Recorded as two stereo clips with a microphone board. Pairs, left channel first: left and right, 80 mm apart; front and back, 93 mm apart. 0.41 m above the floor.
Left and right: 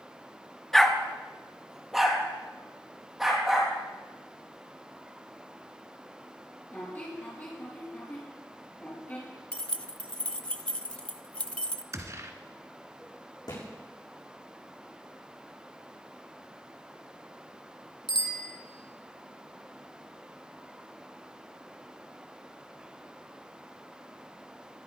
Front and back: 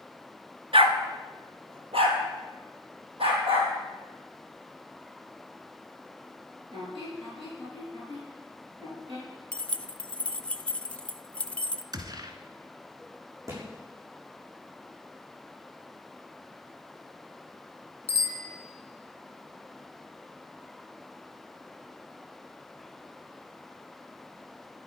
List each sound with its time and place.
0.7 s a dog barking: 175° left, 1.3 m; by 3.7 s 175° right, 5 m
6.7 s a squeak: 160° left, 5.5 m
9.5 s keys jangling: 50° left, 0.6 m
11.9 s a gunshot: 135° right, 1.5 m
13.5 s a thud: 125° left, 6.5 m
18.1 s a bicycle bell: 80° left, 3.5 m